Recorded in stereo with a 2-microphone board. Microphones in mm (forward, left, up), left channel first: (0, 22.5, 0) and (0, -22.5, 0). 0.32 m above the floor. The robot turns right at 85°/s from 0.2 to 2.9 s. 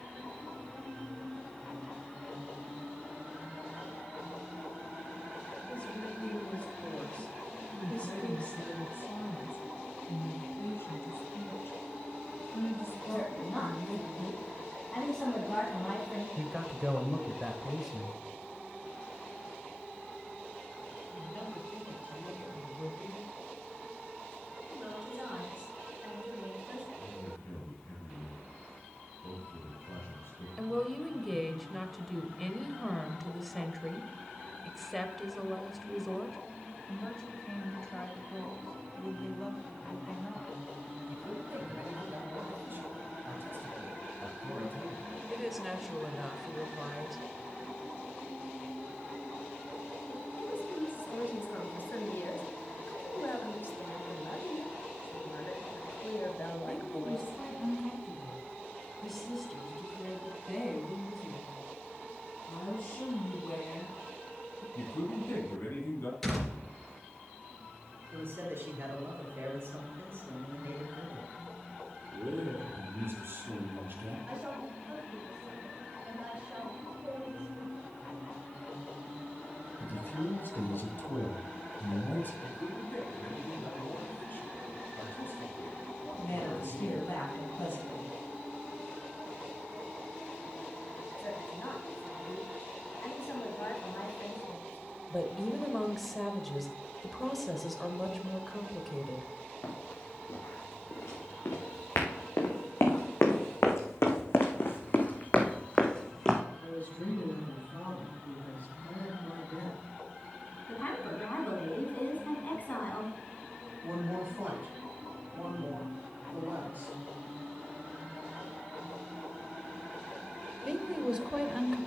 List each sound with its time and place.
5.7 s a woman speaking: 30° left (ahead or behind), 1.7 m
7.7 s a woman speaking: 60° left (ahead or behind), 1.7 m
13.1 s a woman speaking: 20° left (ahead or behind), 2 m
16.4 s a man speaking: 15° right (ahead or behind), 0.9 m
21.1 s a woman speaking: 30° left (ahead or behind), 3 m
24.7 s a woman speaking: 15° right (ahead or behind), 4.5 m
27.0 s a man speaking: 75° left (ahead or behind), 5 m
30.6 s a woman speaking: centre (ahead or behind), 1.1 m
36.9 s a woman speaking: 15° left (ahead or behind), 1.6 m
41.1 s a man speaking: 55° right (ahead or behind), 2.5 m
45.3 s a woman speaking: 5° right (ahead or behind), 1.0 m
50.1 s a woman speaking: 55° left (ahead or behind), 1.9 m
56.6 s a woman speaking: 5° left (ahead or behind), 2.5 m
62.5 s a woman speaking: 50° left (ahead or behind), 2 m
64.8 s a man speaking: 65° left (ahead or behind), 3 m
66.2 s a door slam: 5° left (ahead or behind), 3 m
68.1 s a man speaking: 65° right (ahead or behind), 3.5 m
72.1 s a man speaking: 60° right (ahead or behind), 3.5 m
74.3 s a woman speaking: 25° right (ahead or behind), 2 m
79.8 s a man speaking: 50° left (ahead or behind), 2 m
82.4 s a man speaking: 45° left (ahead or behind), 4.5 m
86.2 s a man speaking: 65° left (ahead or behind), 5.5 m
91.2 s a woman speaking: 60° left (ahead or behind), 2.5 m
95.1 s a woman speaking: 5° left (ahead or behind), 1.2 m
99.6 s running footsteps: 70° left (ahead or behind), 3.5 m; by 106.4 s 10° left (ahead or behind), 1.5 m
106.6 s a woman speaking: 50° left (ahead or behind), 4.5 m
110.7 s a woman speaking: 40° left (ahead or behind), 2.5 m
113.8 s a woman speaking: 50° right (ahead or behind), 2 m
120.6 s a woman speaking: 20° right (ahead or behind), 0.9 m